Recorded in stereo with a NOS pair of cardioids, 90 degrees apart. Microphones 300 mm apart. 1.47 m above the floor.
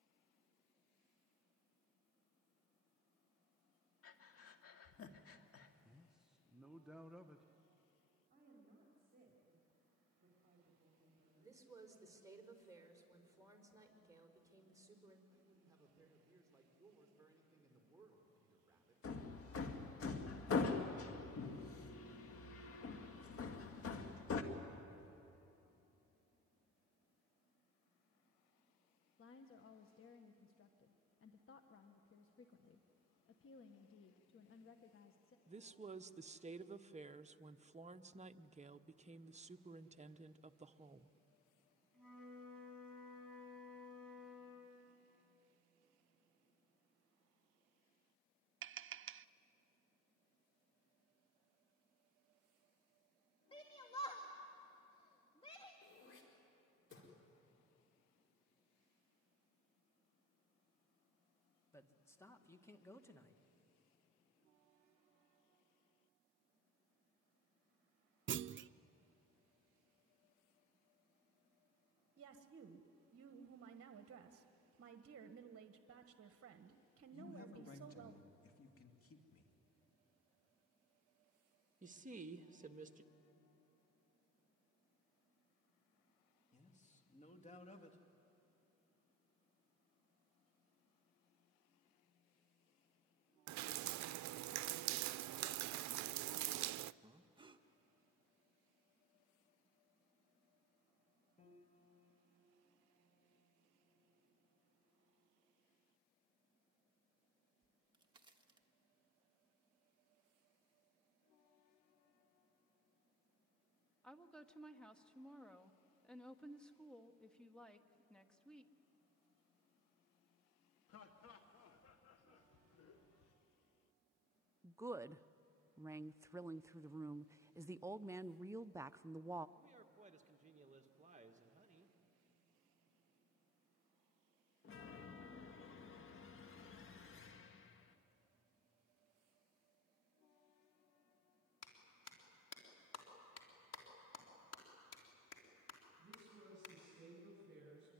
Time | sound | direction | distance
4.0 | breathing | 50° left | 1.9 m
5.8 | a man speaking | straight ahead | 1.1 m
8.3 | a woman speaking | 30° right | 4.5 m
11.4 | a woman speaking | 10° right | 4.5 m
15.3 | a man speaking | 10° right | 4 m
19.0 | hammering | 50° left | 2 m
29.2 | a woman speaking | 45° left | 1.5 m
35.5 | a woman speaking | 20° right | 1.0 m
41.9 | a flute | 5° left | 8 m
48.6 | tapping | 45° right | 0.6 m
53.5 | a shout | 20° left | 2.5 m
55.8 | throat clearing | 45° left | 4.5 m
61.7 | a man speaking | 10° left | 2.0 m
68.3 | a clunk | 45° right | 0.5 m
72.2 | a woman speaking | 50° right | 1.5 m
77.1 | a man speaking | 50° left | 2.5 m
81.8 | a woman speaking | 25° right | 1.6 m
86.5 | a man speaking | 25° left | 2.5 m
93.5 | dripping | 70° right | 0.6 m
97.0 | breathing | 15° right | 1.3 m
101.4 | a piano | 25° left | 3 m
107.6 | a crack | 15° right | 1.6 m
114.0 | a woman speaking | 5° left | 1.7 m
120.9 | laughter | 55° left | 1.6 m
124.6 | a woman speaking | 10° right | 0.6 m
129.6 | a man speaking | 25° right | 1.7 m
134.6 | a chime | 45° left | 1.7 m
141.6 | a clap | 55° left | 3.5 m
146.0 | a woman speaking | 35° right | 8 m